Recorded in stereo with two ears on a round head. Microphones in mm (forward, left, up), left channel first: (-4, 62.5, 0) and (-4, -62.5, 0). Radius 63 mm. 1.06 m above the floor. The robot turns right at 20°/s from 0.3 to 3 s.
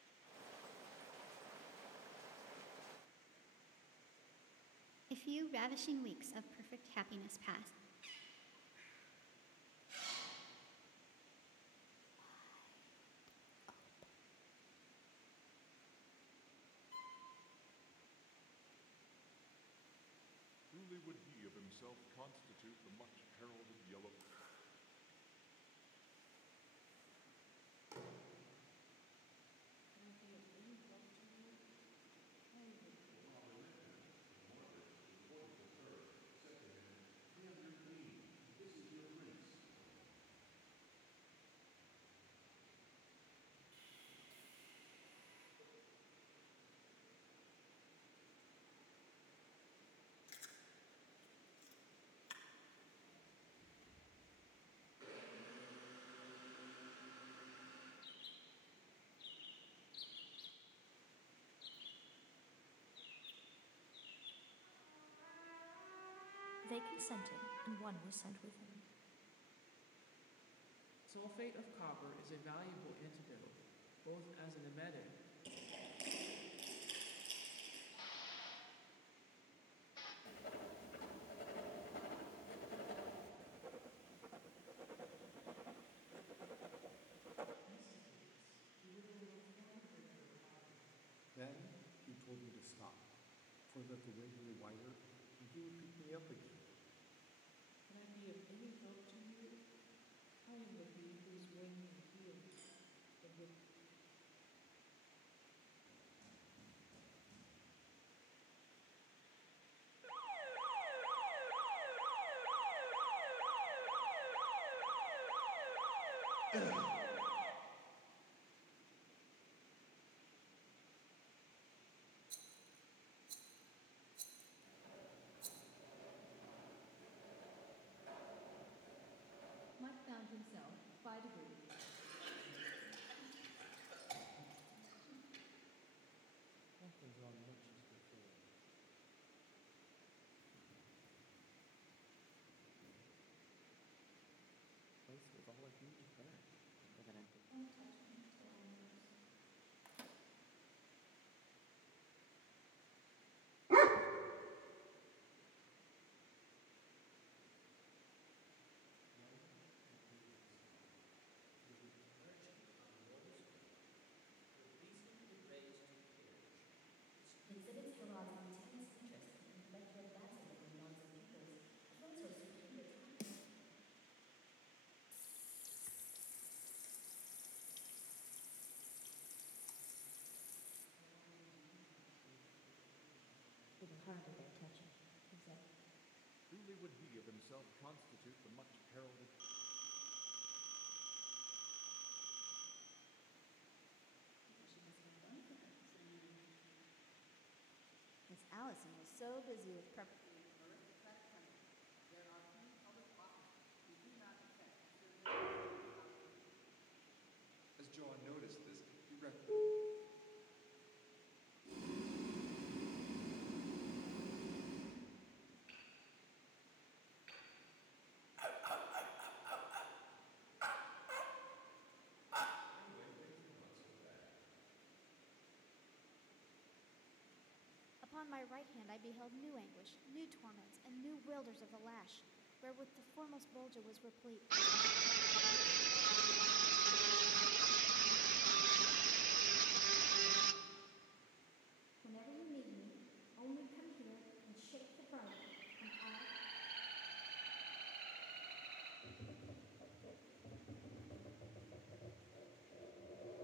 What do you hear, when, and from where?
5.1 s a woman speaking: 55° right (ahead or behind), 0.5 m
8.0 s a bird: 10° right (ahead or behind), 2.5 m
9.9 s a zipper: 70° right (ahead or behind), 7.5 m
12.2 s whispering: 30° left (ahead or behind), 0.5 m
16.9 s a violin: 60° left (ahead or behind), 2.5 m
20.7 s a man speaking: 10° left (ahead or behind), 0.8 m
24.2 s a zipper: 25° right (ahead or behind), 2.5 m
29.9 s a woman speaking: 50° left (ahead or behind), 1.9 m
33.1 s a man speaking: 70° right (ahead or behind), 3 m
39.7 s a sliding door: 75° right (ahead or behind), 8 m
43.7 s sawing: 75° right (ahead or behind), 5 m
45.6 s a cowbell: 75° right (ahead or behind), 7.5 m
50.3 s chewing: 40° left (ahead or behind), 1.4 m
55.0 s a blender: 30° right (ahead or behind), 5.5 m
58.0 s a bird: 75° left (ahead or behind), 1.4 m
64.6 s a trumpet: 70° right (ahead or behind), 3.5 m
66.6 s a woman speaking: 15° right (ahead or behind), 0.5 m
71.1 s a woman speaking: 75° left (ahead or behind), 1.2 m
75.5 s crushing: 40° right (ahead or behind), 5.5 m
77.9 s dishes clattering: 30° left (ahead or behind), 1.2 m
80.2 s writing: 80° left, 2.5 m
83.4 s writing: 15° right (ahead or behind), 0.8 m
87.7 s a woman speaking: 20° right (ahead or behind), 5 m
91.3 s a man speaking: 15° left (ahead or behind), 1.2 m
97.9 s a woman speaking: 45° left (ahead or behind), 2.0 m
102.5 s a clink: 50° right (ahead or behind), 5.5 m
105.8 s knocking: 65° right (ahead or behind), 8 m
110.0 s an alarm: 20° right (ahead or behind), 0.8 m
116.5 s a gasp: 65° left (ahead or behind), 1.3 m
122.3 s a rattle: 60° right (ahead or behind), 1.5 m
124.6 s writing: 80° right, 6.5 m
129.8 s a woman speaking: 30° right (ahead or behind), 1.3 m
131.7 s a cough: 45° right (ahead or behind), 4.5 m
136.8 s a man speaking: 40° right (ahead or behind), 0.9 m
140.4 s footsteps: 80° right, 7 m; by 143.0 s 75° right (ahead or behind), 8 m
145.1 s a man speaking: 10° left (ahead or behind), 0.9 m
147.5 s a woman speaking: 80° right, 6 m
149.8 s a microwave: 10° right (ahead or behind), 1.0 m
153.7 s a dog barking: 40° right (ahead or behind), 0.7 m
159.1 s a man speaking: 85° right, 9 m
162.1 s a man speaking: 85° right, 3 m
167.4 s a woman speaking: 10° left (ahead or behind), 5.5 m
173.2 s a snare drum: 60° left (ahead or behind), 1.0 m
175.1 s a running tap: 30° left (ahead or behind), 0.7 m
181.0 s a man speaking: 80° right, 6.5 m
183.8 s a woman speaking: 45° left (ahead or behind), 1.1 m
186.5 s a man speaking: 10° left (ahead or behind), 0.7 m
189.4 s a phone ringing: 10° right (ahead or behind), 1.9 m
194.5 s a woman speaking: 80° left, 2 m
198.3 s a woman speaking: 20° left (ahead or behind), 0.7 m
200.2 s a man speaking: 30° left (ahead or behind), 2 m
205.2 s a clunk: 45° right (ahead or behind), 2.5 m
207.8 s a woman speaking: 75° right (ahead or behind), 1.6 m
209.5 s a piano: 30° left (ahead or behind), 2.5 m
211.7 s boiling: 50° right (ahead or behind), 5 m
215.7 s hammering: 70° right (ahead or behind), 7 m
218.4 s a dog barking: 25° right (ahead or behind), 1.7 m
222.8 s a man speaking: 70° right (ahead or behind), 5 m
228.0 s a woman speaking: centre (ahead or behind), 0.5 m
234.5 s a scream: 65° right (ahead or behind), 1.0 m
242.0 s a woman speaking: 45° left (ahead or behind), 1.4 m
245.3 s a bird: 70° right (ahead or behind), 4 m
249.0 s tapping: 45° left (ahead or behind), 1.4 m